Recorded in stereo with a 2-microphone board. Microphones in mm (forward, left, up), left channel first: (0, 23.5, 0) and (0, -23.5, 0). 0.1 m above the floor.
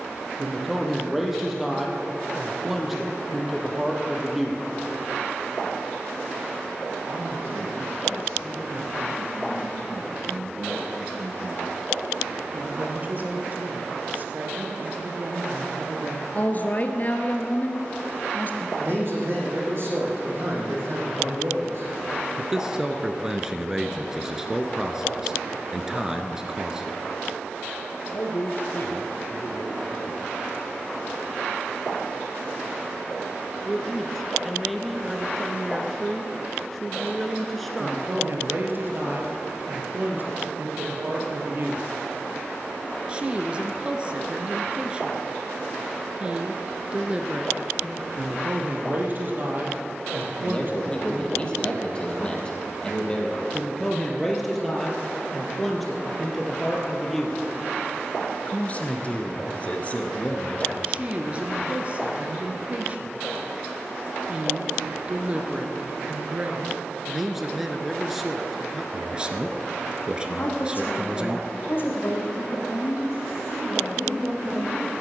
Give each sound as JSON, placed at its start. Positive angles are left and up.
{"t": 0.4, "sound": "a man speaking", "side_deg": -5, "distance_m": 3.0}
{"t": 7.0, "sound": "a man speaking", "side_deg": -40, "distance_m": 6.5}
{"t": 12.5, "sound": "a woman speaking", "side_deg": -40, "distance_m": 2.5}
{"t": 16.4, "sound": "a woman speaking", "side_deg": 35, "distance_m": 1.4}
{"t": 18.8, "sound": "a man speaking", "side_deg": -50, "distance_m": 4.5}
{"t": 22.4, "sound": "a man speaking", "side_deg": -15, "distance_m": 1.3}
{"t": 28.1, "sound": "a man speaking", "side_deg": 45, "distance_m": 2.5}
{"t": 33.6, "sound": "a woman speaking", "side_deg": 0, "distance_m": 1.1}
{"t": 37.8, "sound": "a man speaking", "side_deg": -45, "distance_m": 2.5}
{"t": 43.1, "sound": "a woman speaking", "side_deg": -25, "distance_m": 1.2}
{"t": 48.2, "sound": "a man speaking", "side_deg": -40, "distance_m": 2.5}
{"t": 50.4, "sound": "a man speaking", "side_deg": 20, "distance_m": 3.5}
{"t": 53.5, "sound": "a man speaking", "side_deg": 5, "distance_m": 2.5}
{"t": 58.5, "sound": "a man speaking", "side_deg": 30, "distance_m": 1.6}
{"t": 60.9, "sound": "a woman speaking", "side_deg": -30, "distance_m": 1.8}
{"t": 67.1, "sound": "a man speaking", "side_deg": -5, "distance_m": 1.3}
{"t": 68.9, "sound": "a man speaking", "side_deg": -20, "distance_m": 1.3}
{"t": 70.4, "sound": "a woman speaking", "side_deg": 45, "distance_m": 4.5}
{"t": 72.4, "sound": "a woman speaking", "side_deg": 55, "distance_m": 3.0}
{"t": 74.0, "sound": "a woman speaking", "side_deg": -45, "distance_m": 3.0}